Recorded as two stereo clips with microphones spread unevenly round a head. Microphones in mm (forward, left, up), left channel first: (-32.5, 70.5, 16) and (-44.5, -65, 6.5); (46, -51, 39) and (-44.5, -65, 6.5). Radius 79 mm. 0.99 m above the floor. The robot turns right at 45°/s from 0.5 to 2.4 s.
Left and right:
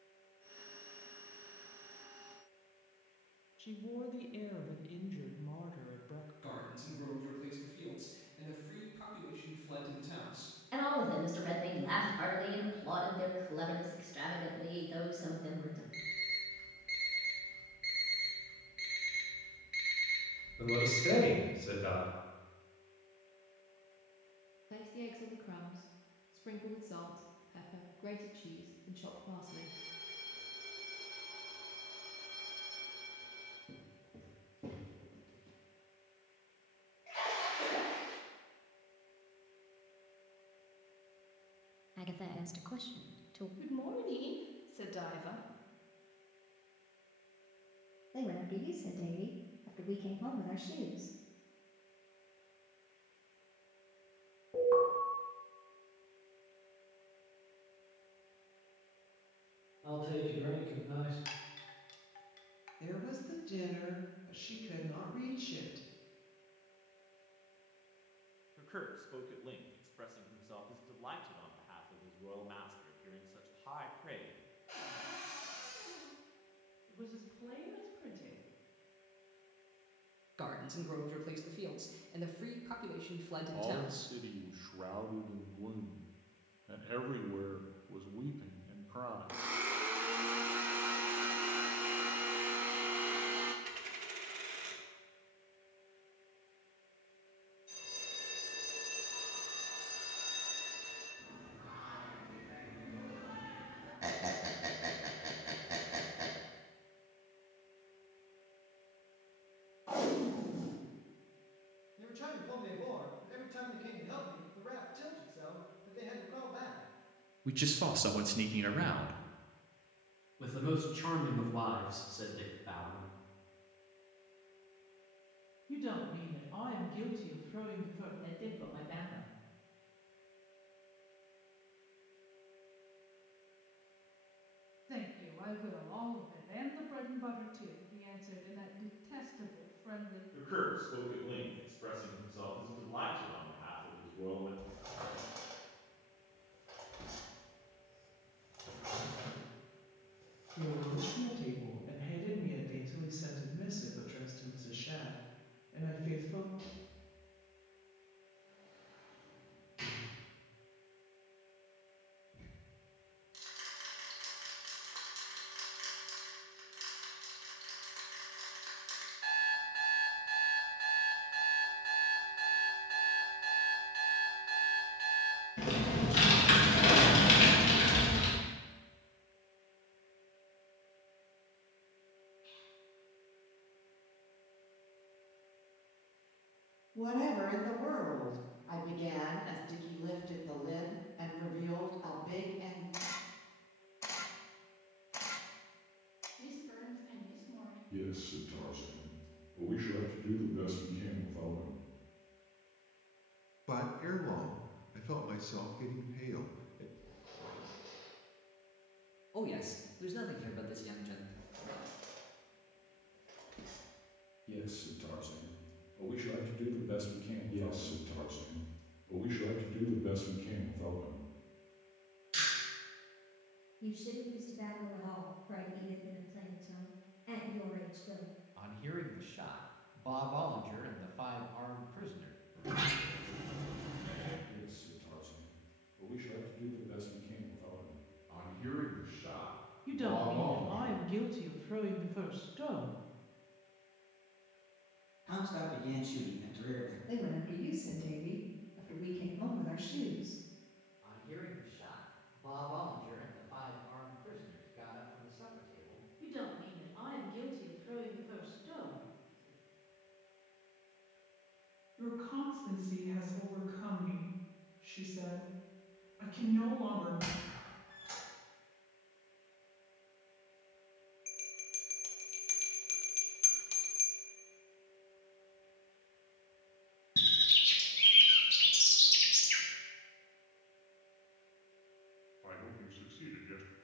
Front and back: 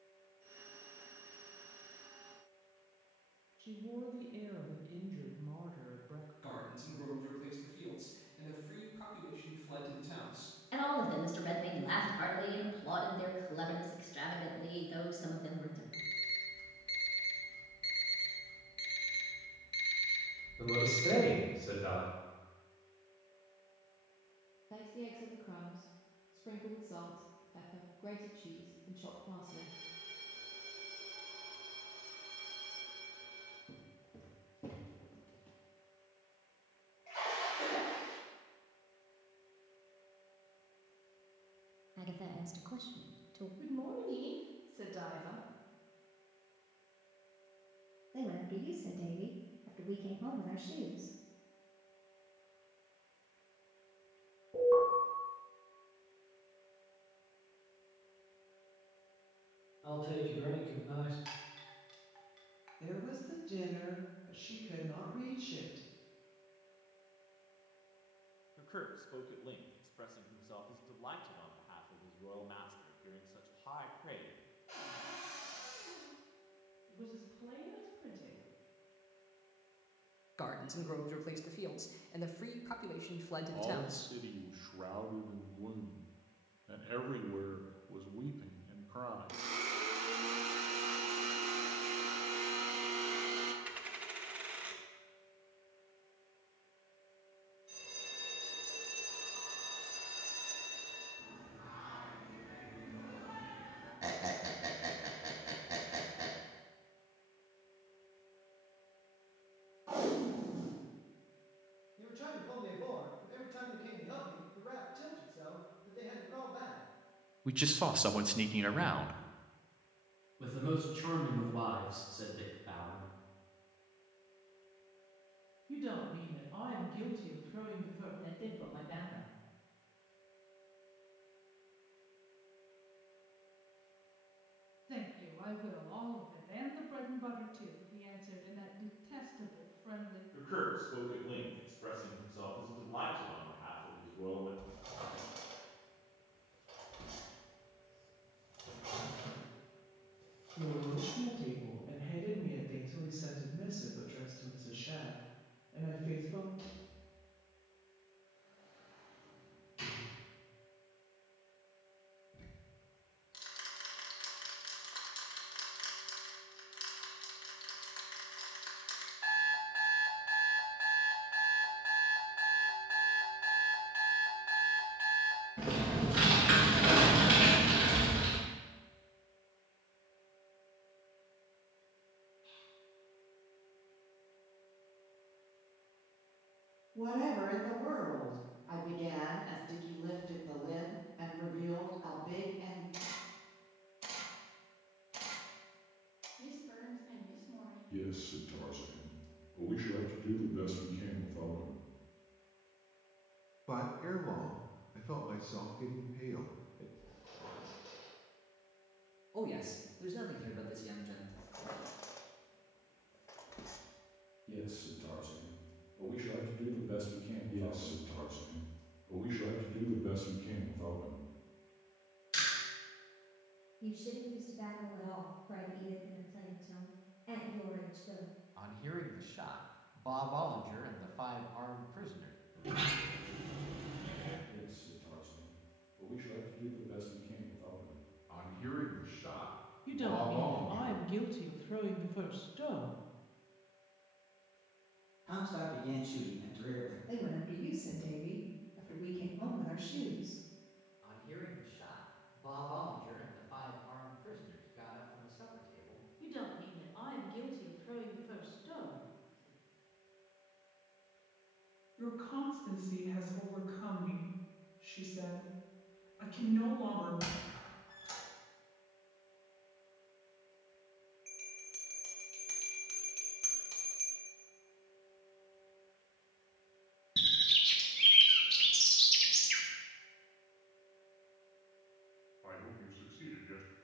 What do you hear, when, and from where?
3.6 s a woman speaking: 130° left, 0.8 m
6.4 s a man speaking: 40° left, 3 m
10.7 s a woman speaking: 10° right, 1.8 m
15.9 s an alarm clock: 10° right, 0.8 m
20.6 s a man speaking: 70° left, 1.6 m
24.7 s a woman speaking: 75° left, 0.6 m
29.5 s a bell: 145° left, 2 m
33.7 s footsteps: 10° right, 2.0 m; by 35.6 s 45° right, 1.4 m
37.1 s a splash: 35° left, 2 m
42.0 s a woman speaking: 175° left, 0.7 m
43.6 s a woman speaking: 130° left, 1.0 m
48.1 s a woman speaking: 145° left, 0.8 m
54.5 s an alarm: 160° left, 2.5 m
59.8 s a man speaking: 30° right, 3 m
61.2 s a chime: 110° left, 0.7 m
62.8 s a woman speaking: 105° left, 1.5 m
68.6 s a man speaking: 15° right, 0.6 m
74.7 s a cupboard door: 35° left, 1.0 m
76.9 s a woman speaking: 160° left, 2 m
80.4 s a man speaking: 55° right, 0.7 m
83.5 s a man speaking: 150° right, 0.6 m
89.3 s a blender: 175° right, 0.5 m
93.6 s a dropped coin: 80° right, 0.5 m
97.7 s a bell: 100° left, 1.9 m
101.2 s singing: 50° right, 3 m
104.0 s a squeak: 120° right, 0.8 m
109.9 s tape being pulled: 155° left, 1.2 m
112.0 s a man speaking: 75° left, 3 m
117.5 s a man speaking: 95° right, 0.6 m
120.4 s a man speaking: 130° left, 2 m
125.7 s a woman speaking: 135° left, 1.5 m
128.2 s a man speaking: 5° left, 2 m
134.9 s a woman speaking: 160° right, 1.2 m
140.3 s a man speaking: 15° left, 1.9 m
144.6 s a squeak: 160° right, 1.1 m
150.6 s a woman speaking: 110° left, 1.5 m
156.6 s a rattle: 10° right, 2 m
162.3 s ticking: 35° right, 1.2 m
169.2 s an alarm clock: 95° right, 1.0 m
175.6 s typing on a keyboard: 120° left, 1.3 m
182.4 s whispering: 65° left, 1.3 m
186.9 s a woman speaking: 125° left, 1.9 m
192.9 s a camera shutter: 155° left, 0.6 m
196.4 s a woman speaking: 75° left, 3 m
197.9 s a man speaking: 15° right, 3 m
203.7 s a man speaking: 95° left, 0.8 m
206.9 s a squeak: 20° left, 2.0 m
209.3 s a man speaking: 135° left, 1.2 m
211.3 s a squeak: 50° right, 0.5 m
214.5 s a man speaking: 125° left, 1.2 m
217.5 s a man speaking: 105° left, 3 m
222.3 s chewing: 35° right, 2.5 m
223.8 s a woman speaking: 65° left, 1.1 m
228.6 s a man speaking: 130° right, 1.0 m
232.6 s a sliding door: 160° right, 0.8 m
234.5 s a man speaking: 105° left, 1.5 m
238.3 s a man speaking: 35° right, 3 m
239.9 s a woman speaking: 10° right, 0.9 m
245.3 s a man speaking: 85° left, 2.0 m
247.1 s a woman speaking: 55° left, 1.7 m
251.0 s a man speaking: 20° right, 3 m
256.2 s a woman speaking: 30° right, 3 m
262.0 s a woman speaking: 15° right, 2.5 m
267.2 s a squeak: 15° right, 1.4 m
271.3 s a bell: 80° left, 0.5 m
277.2 s a bird: 135° left, 0.9 m
282.4 s a man speaking: 80° left, 1.0 m